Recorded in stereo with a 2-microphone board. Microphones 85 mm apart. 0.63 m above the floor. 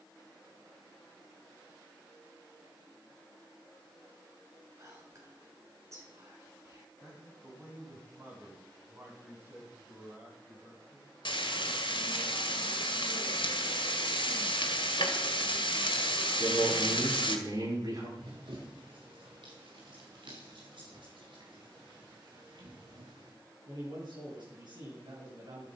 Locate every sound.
4.8 s whispering: 35° right (ahead or behind), 6 m
7.0 s a man speaking: 25° right (ahead or behind), 4.5 m
11.2 s frying: 75° left (ahead or behind), 1.8 m
16.4 s a man speaking: 55° right (ahead or behind), 9.5 m
18.2 s running footsteps: 65° right (ahead or behind), 3.5 m; by 23.4 s 70° right (ahead or behind), 6.5 m
23.7 s a man speaking: 65° right (ahead or behind), 5.5 m